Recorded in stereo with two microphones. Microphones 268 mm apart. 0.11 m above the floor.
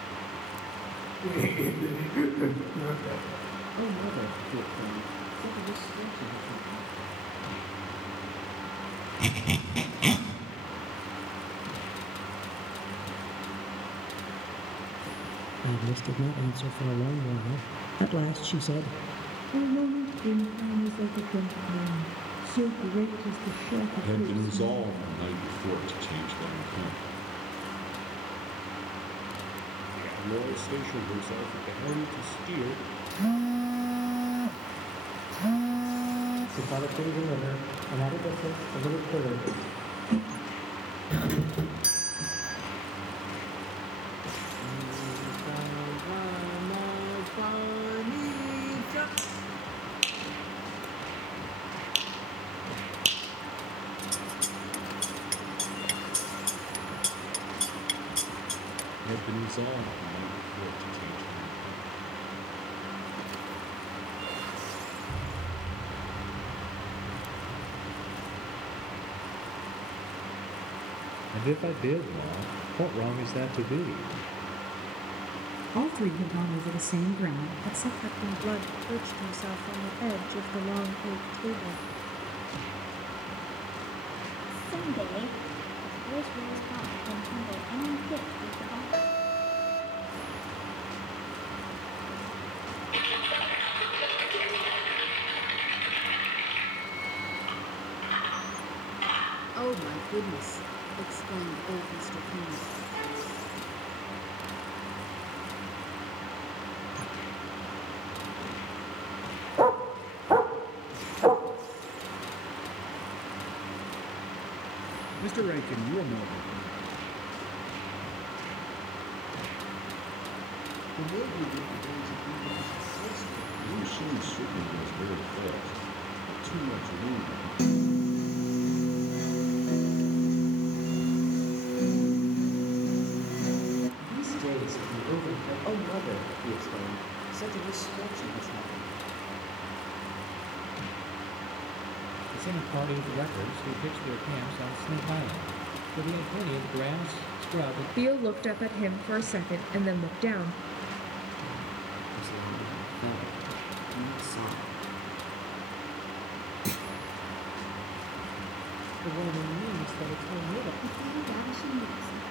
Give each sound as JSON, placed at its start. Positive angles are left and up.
{"t": 1.2, "sound": "laughter", "side_deg": 5, "distance_m": 6.0}
{"t": 3.8, "sound": "a man speaking", "side_deg": -60, "distance_m": 2.5}
{"t": 9.2, "sound": "a zipper", "side_deg": 0, "distance_m": 3.0}
{"t": 15.6, "sound": "a man speaking", "side_deg": 20, "distance_m": 1.5}
{"t": 19.5, "sound": "a woman speaking", "side_deg": -45, "distance_m": 2.0}
{"t": 24.0, "sound": "a man speaking", "side_deg": -45, "distance_m": 3.5}
{"t": 30.0, "sound": "a man speaking", "side_deg": -45, "distance_m": 2.5}
{"t": 33.1, "sound": "a phone buzzing", "side_deg": -15, "distance_m": 1.0}
{"t": 36.6, "sound": "a man speaking", "side_deg": 5, "distance_m": 5.0}
{"t": 39.5, "sound": "a toilet flushing", "side_deg": -25, "distance_m": 1.1}
{"t": 41.1, "sound": "a doorbell", "side_deg": -5, "distance_m": 2.0}
{"t": 44.6, "sound": "singing", "side_deg": -35, "distance_m": 1.9}
{"t": 49.2, "sound": "a finger snap", "side_deg": -25, "distance_m": 3.5}
{"t": 54.0, "sound": "scissors", "side_deg": -50, "distance_m": 1.2}
{"t": 59.0, "sound": "a man speaking", "side_deg": -55, "distance_m": 2.0}
{"t": 65.1, "sound": "an explosion", "side_deg": 5, "distance_m": 2.5}
{"t": 71.3, "sound": "a man speaking", "side_deg": -40, "distance_m": 2.0}
{"t": 75.7, "sound": "a woman speaking", "side_deg": -30, "distance_m": 1.8}
{"t": 78.0, "sound": "a woman speaking", "side_deg": -10, "distance_m": 1.2}
{"t": 84.5, "sound": "a woman speaking", "side_deg": 0, "distance_m": 3.5}
{"t": 88.9, "sound": "an alarm", "side_deg": 35, "distance_m": 3.5}
{"t": 92.9, "sound": "typing on a keyboard", "side_deg": 25, "distance_m": 8.5}
{"t": 99.5, "sound": "a woman speaking", "side_deg": 10, "distance_m": 1.4}
{"t": 102.9, "sound": "a violin", "side_deg": 70, "distance_m": 8.0}
{"t": 109.6, "sound": "a dog barking", "side_deg": -15, "distance_m": 3.5}
{"t": 115.2, "sound": "a man speaking", "side_deg": 40, "distance_m": 1.6}
{"t": 121.0, "sound": "a man speaking", "side_deg": 35, "distance_m": 4.5}
{"t": 123.6, "sound": "a man speaking", "side_deg": -50, "distance_m": 3.5}
{"t": 127.6, "sound": "a piano", "side_deg": 40, "distance_m": 0.7}
{"t": 134.0, "sound": "a man speaking", "side_deg": -60, "distance_m": 6.5}
{"t": 135.7, "sound": "a man speaking", "side_deg": 10, "distance_m": 5.5}
{"t": 142.3, "sound": "a man speaking", "side_deg": -45, "distance_m": 2.5}
{"t": 148.0, "sound": "a woman speaking", "side_deg": -40, "distance_m": 1.6}
{"t": 152.2, "sound": "a man speaking", "side_deg": 70, "distance_m": 3.0}
{"t": 156.7, "sound": "a clunk", "side_deg": -40, "distance_m": 1.6}
{"t": 159.0, "sound": "a woman speaking", "side_deg": -30, "distance_m": 3.5}
{"t": 160.8, "sound": "a woman speaking", "side_deg": -60, "distance_m": 5.0}